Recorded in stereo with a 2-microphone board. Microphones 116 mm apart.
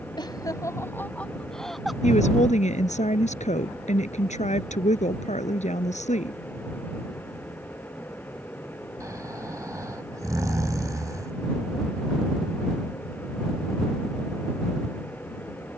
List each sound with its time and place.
0.2 s laughter: 40° left (ahead or behind); by 1.9 s centre (ahead or behind)
2.0 s a woman speaking: 70° left (ahead or behind)
9.0 s snoring: 25° right (ahead or behind)